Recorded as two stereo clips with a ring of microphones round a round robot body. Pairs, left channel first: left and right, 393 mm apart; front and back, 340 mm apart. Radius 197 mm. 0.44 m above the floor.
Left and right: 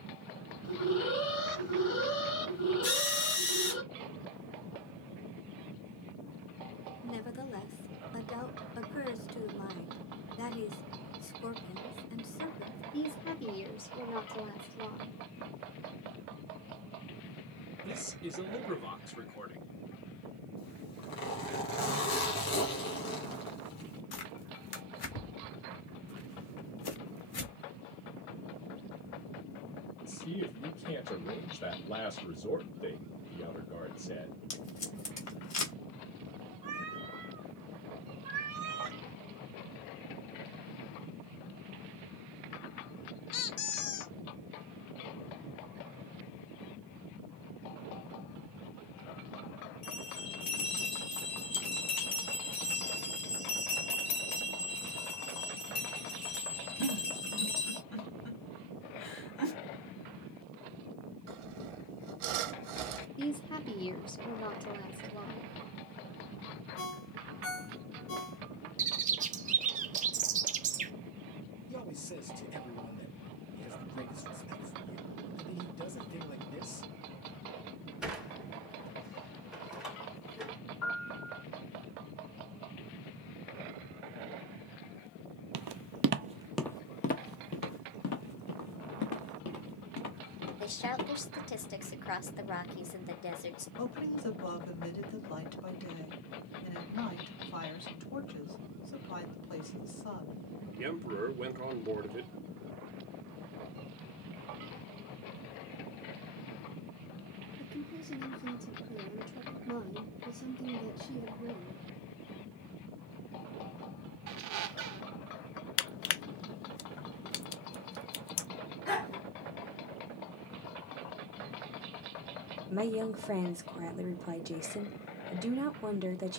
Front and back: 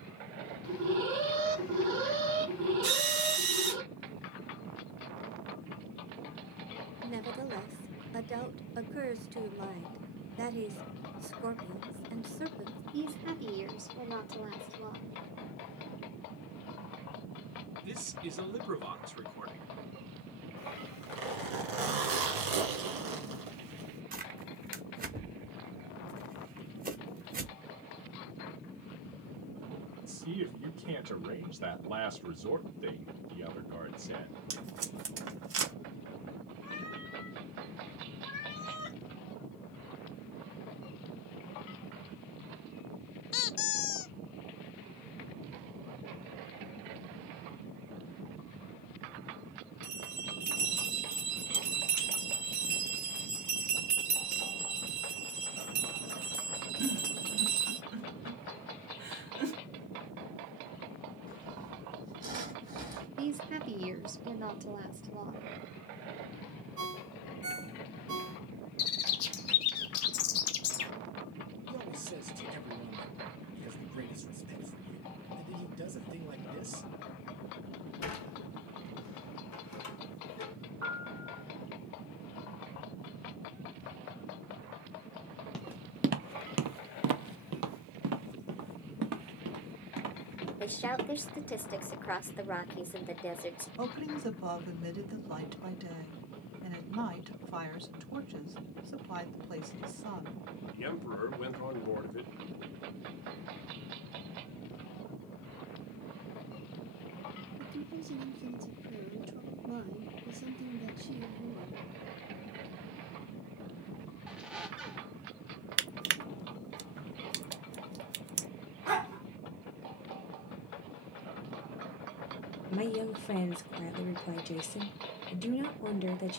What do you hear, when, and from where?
0.6 s an alarm: 145° left, 4.5 m
2.8 s a drill: 145° left, 4 m
7.0 s a woman speaking: 130° left, 0.9 m
12.9 s a woman speaking: 155° left, 1.6 m
17.8 s a man speaking: 165° left, 2.5 m
20.6 s a zipper: 155° left, 3.5 m
24.1 s tearing paper: 115° left, 1.7 m
30.1 s a man speaking: 160° left, 3 m
34.5 s tape being pulled: 135° left, 2.5 m
36.6 s a cat meowing: 45° right, 1.3 m
43.3 s a squeak: 35° left, 0.5 m
49.8 s a bell: 140° left, 3 m
56.8 s a giggle: 135° left, 4.5 m
61.3 s sawing: 100° right, 0.8 m
63.2 s a woman speaking: 150° left, 0.9 m
66.8 s a ringtone: 145° left, 3 m
68.8 s a bird: 25° right, 0.5 m
71.7 s a man speaking: 155° left, 4 m
78.0 s a sliding door: straight ahead, 1.8 m
80.8 s a piano: 130° left, 4.5 m
85.5 s footsteps: 90° right, 0.6 m; by 91.1 s 135° left, 3 m
90.6 s a woman speaking: 85° left, 1.2 m
93.8 s a woman speaking: 140° left, 1.8 m
100.7 s a man speaking: 30° right, 1.2 m
107.6 s a woman speaking: 160° left, 1.1 m
114.3 s a squeak: 95° right, 0.5 m
115.8 s crushing: 120° left, 0.6 m
118.8 s a dog barking: 155° left, 3 m
122.7 s a woman speaking: 20° right, 0.9 m